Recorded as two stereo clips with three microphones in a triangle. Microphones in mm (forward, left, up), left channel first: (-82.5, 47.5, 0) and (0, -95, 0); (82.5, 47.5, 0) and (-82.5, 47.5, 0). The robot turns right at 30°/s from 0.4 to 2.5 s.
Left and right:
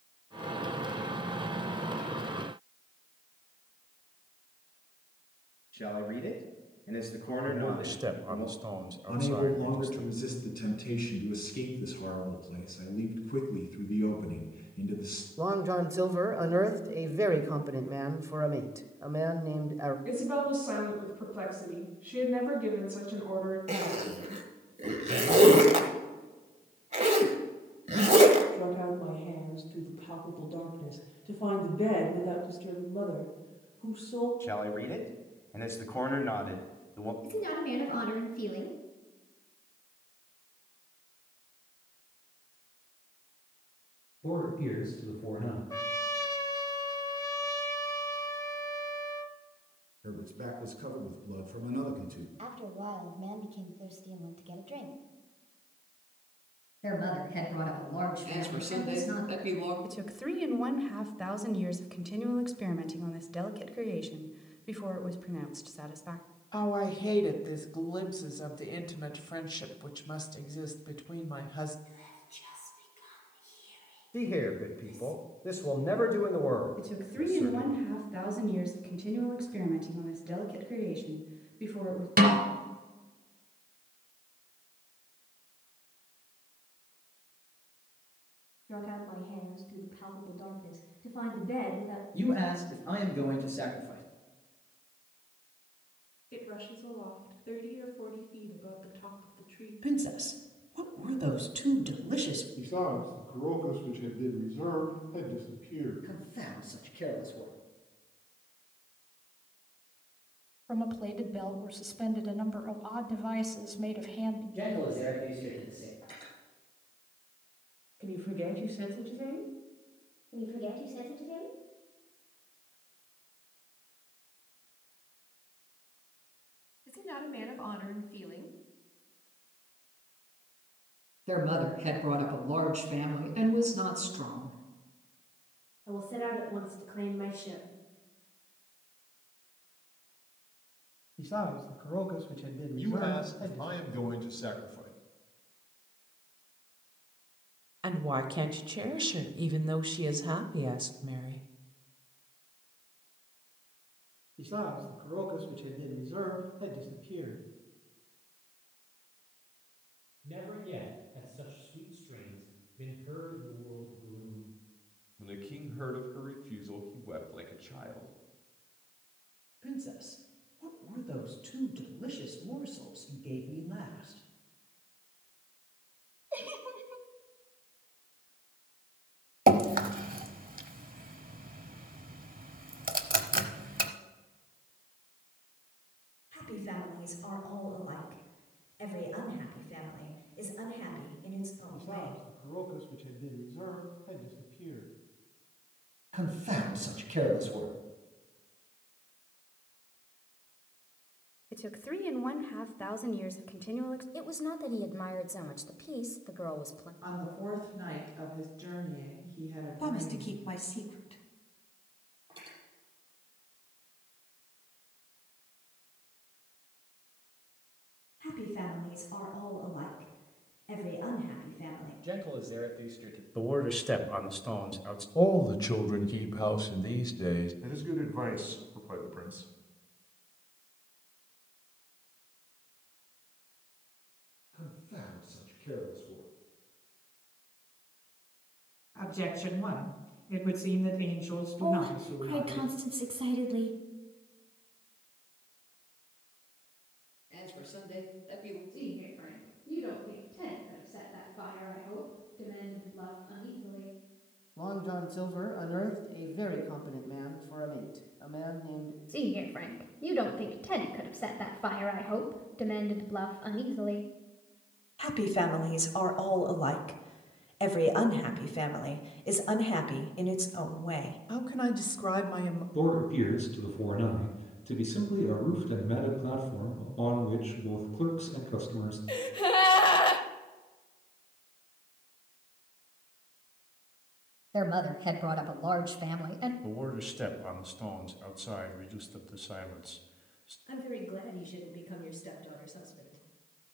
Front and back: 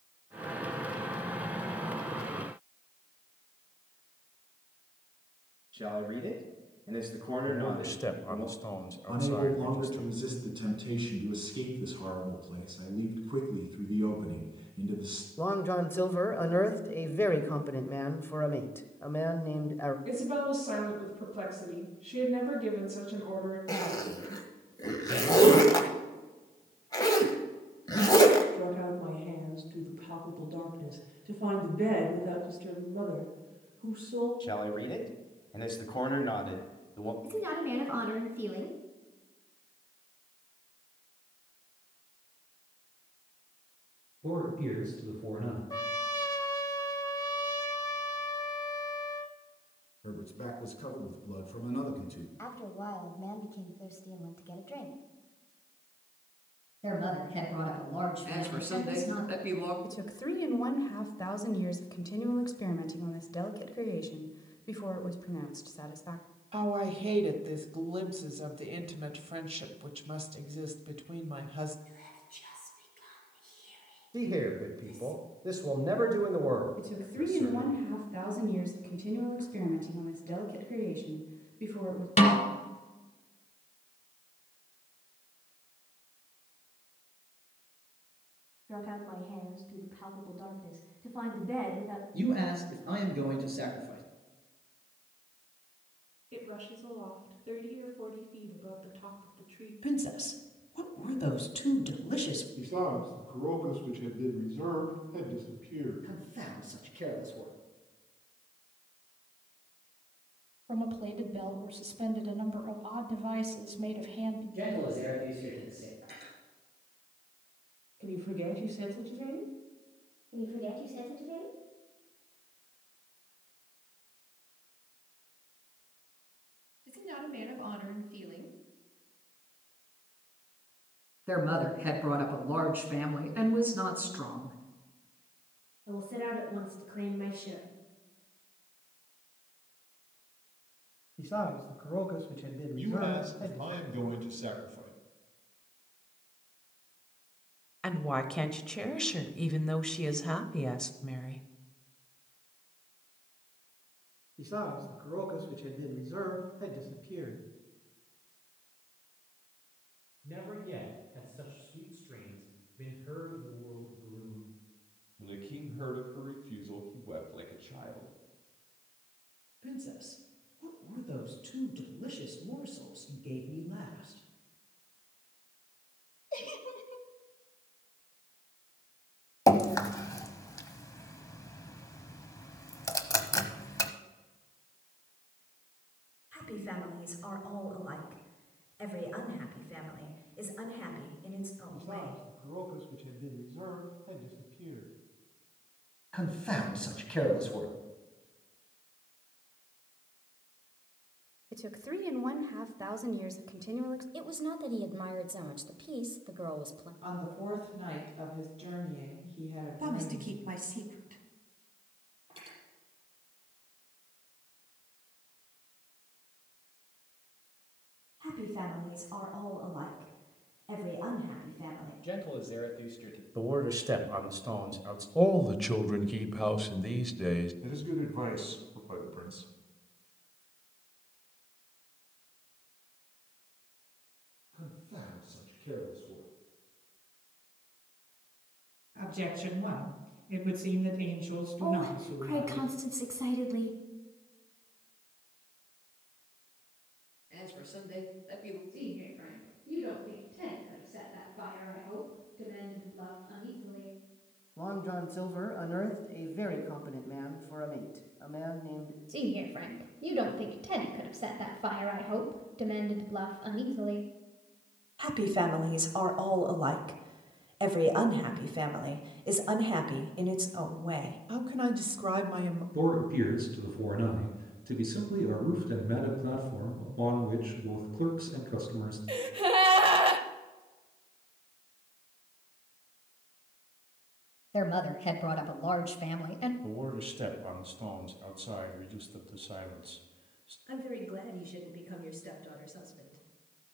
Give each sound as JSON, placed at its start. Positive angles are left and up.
{"t": 5.7, "sound": "a man speaking", "azimuth_deg": 120, "distance_m": 4.0}
{"t": 7.5, "sound": "a man speaking", "azimuth_deg": -40, "distance_m": 1.0}
{"t": 9.1, "sound": "a man speaking", "azimuth_deg": 120, "distance_m": 3.5}
{"t": 15.4, "sound": "a man speaking", "azimuth_deg": -40, "distance_m": 0.9}
{"t": 20.1, "sound": "a woman speaking", "azimuth_deg": -140, "distance_m": 3.0}
{"t": 23.7, "sound": "a zipper", "azimuth_deg": -55, "distance_m": 1.7}
{"t": 28.5, "sound": "a woman speaking", "azimuth_deg": 170, "distance_m": 5.5}
{"t": 34.4, "sound": "a man speaking", "azimuth_deg": 50, "distance_m": 1.8}
{"t": 37.2, "sound": "a woman speaking", "azimuth_deg": 105, "distance_m": 2.5}
{"t": 44.2, "sound": "a man speaking", "azimuth_deg": 150, "distance_m": 5.5}
{"t": 45.7, "sound": "a trumpet", "azimuth_deg": 60, "distance_m": 0.7}
{"t": 50.0, "sound": "a man speaking", "azimuth_deg": -45, "distance_m": 2.5}
{"t": 52.4, "sound": "a woman speaking", "azimuth_deg": -65, "distance_m": 1.7}
{"t": 56.8, "sound": "a woman speaking", "azimuth_deg": 130, "distance_m": 4.5}
{"t": 58.2, "sound": "a man speaking", "azimuth_deg": -105, "distance_m": 2.5}
{"t": 59.8, "sound": "a woman speaking", "azimuth_deg": 25, "distance_m": 1.1}
{"t": 66.5, "sound": "a woman speaking", "azimuth_deg": 165, "distance_m": 1.3}
{"t": 71.8, "sound": "whispering", "azimuth_deg": 165, "distance_m": 5.0}
{"t": 74.1, "sound": "a man speaking", "azimuth_deg": 170, "distance_m": 1.3}
{"t": 76.8, "sound": "a woman speaking", "azimuth_deg": -145, "distance_m": 5.0}
{"t": 82.2, "sound": "a snare drum", "azimuth_deg": -45, "distance_m": 2.5}
{"t": 88.7, "sound": "a woman speaking", "azimuth_deg": 95, "distance_m": 3.0}
{"t": 92.1, "sound": "a man speaking", "azimuth_deg": -165, "distance_m": 4.5}
{"t": 96.3, "sound": "a woman speaking", "azimuth_deg": 140, "distance_m": 4.0}
{"t": 99.8, "sound": "a woman speaking", "azimuth_deg": -35, "distance_m": 2.0}
{"t": 102.6, "sound": "a man speaking", "azimuth_deg": 160, "distance_m": 6.0}
{"t": 106.0, "sound": "a man speaking", "azimuth_deg": 150, "distance_m": 4.5}
{"t": 110.7, "sound": "a woman speaking", "azimuth_deg": -150, "distance_m": 1.7}
{"t": 114.5, "sound": "a man speaking", "azimuth_deg": -160, "distance_m": 5.0}
{"t": 116.0, "sound": "cutlery clinking", "azimuth_deg": 180, "distance_m": 6.5}
{"t": 118.0, "sound": "a woman speaking", "azimuth_deg": -135, "distance_m": 5.5}
{"t": 120.3, "sound": "a woman speaking", "azimuth_deg": 175, "distance_m": 6.5}
{"t": 126.9, "sound": "a woman speaking", "azimuth_deg": -165, "distance_m": 1.9}
{"t": 131.3, "sound": "a woman speaking", "azimuth_deg": -100, "distance_m": 2.5}
{"t": 135.9, "sound": "a woman speaking", "azimuth_deg": -165, "distance_m": 6.0}
{"t": 141.2, "sound": "a man speaking", "azimuth_deg": 65, "distance_m": 1.2}
{"t": 142.8, "sound": "a man speaking", "azimuth_deg": 175, "distance_m": 2.5}
{"t": 147.8, "sound": "a woman speaking", "azimuth_deg": -80, "distance_m": 0.9}
{"t": 154.4, "sound": "a man speaking", "azimuth_deg": -115, "distance_m": 3.0}
{"t": 160.2, "sound": "a man speaking", "azimuth_deg": -105, "distance_m": 4.5}
{"t": 165.2, "sound": "a man speaking", "azimuth_deg": -150, "distance_m": 1.8}
{"t": 169.6, "sound": "a woman speaking", "azimuth_deg": -145, "distance_m": 5.5}
{"t": 176.3, "sound": "a giggle", "azimuth_deg": 15, "distance_m": 1.0}
{"t": 179.5, "sound": "dripping", "azimuth_deg": -65, "distance_m": 0.9}
{"t": 186.3, "sound": "a woman speaking", "azimuth_deg": 100, "distance_m": 4.5}
{"t": 191.7, "sound": "a man speaking", "azimuth_deg": 150, "distance_m": 1.8}
{"t": 196.1, "sound": "a man speaking", "azimuth_deg": -80, "distance_m": 2.5}
{"t": 201.5, "sound": "a woman speaking", "azimuth_deg": 175, "distance_m": 0.9}
{"t": 204.1, "sound": "a woman speaking", "azimuth_deg": 170, "distance_m": 1.0}
{"t": 207.0, "sound": "a woman speaking", "azimuth_deg": -130, "distance_m": 5.0}
{"t": 209.8, "sound": "a woman speaking", "azimuth_deg": 165, "distance_m": 2.5}
{"t": 212.3, "sound": "cutlery clinking", "azimuth_deg": -125, "distance_m": 5.5}
{"t": 218.2, "sound": "a woman speaking", "azimuth_deg": 125, "distance_m": 2.5}
{"t": 222.0, "sound": "a man speaking", "azimuth_deg": -25, "distance_m": 1.3}
{"t": 223.3, "sound": "a man speaking", "azimuth_deg": -155, "distance_m": 1.3}
{"t": 225.2, "sound": "a man speaking", "azimuth_deg": 90, "distance_m": 1.0}
{"t": 227.6, "sound": "a man speaking", "azimuth_deg": -140, "distance_m": 2.5}
{"t": 234.5, "sound": "a man speaking", "azimuth_deg": 145, "distance_m": 4.0}
{"t": 238.9, "sound": "a man speaking", "azimuth_deg": -170, "distance_m": 4.0}
{"t": 241.6, "sound": "a woman speaking", "azimuth_deg": -110, "distance_m": 2.5}
{"t": 247.3, "sound": "a man speaking", "azimuth_deg": 165, "distance_m": 5.5}
{"t": 248.7, "sound": "a woman speaking", "azimuth_deg": -175, "distance_m": 5.0}
{"t": 254.6, "sound": "a man speaking", "azimuth_deg": 70, "distance_m": 1.4}
{"t": 259.1, "sound": "a woman speaking", "azimuth_deg": -165, "distance_m": 1.1}
{"t": 265.0, "sound": "a woman speaking", "azimuth_deg": 140, "distance_m": 1.5}
{"t": 271.3, "sound": "a woman speaking", "azimuth_deg": 160, "distance_m": 1.1}
{"t": 272.7, "sound": "a man speaking", "azimuth_deg": 165, "distance_m": 3.5}
{"t": 279.1, "sound": "a gasp", "azimuth_deg": 155, "distance_m": 0.9}
{"t": 284.5, "sound": "a woman speaking", "azimuth_deg": -15, "distance_m": 1.2}
{"t": 286.6, "sound": "a man speaking", "azimuth_deg": -150, "distance_m": 1.6}
{"t": 290.7, "sound": "a woman speaking", "azimuth_deg": 155, "distance_m": 3.5}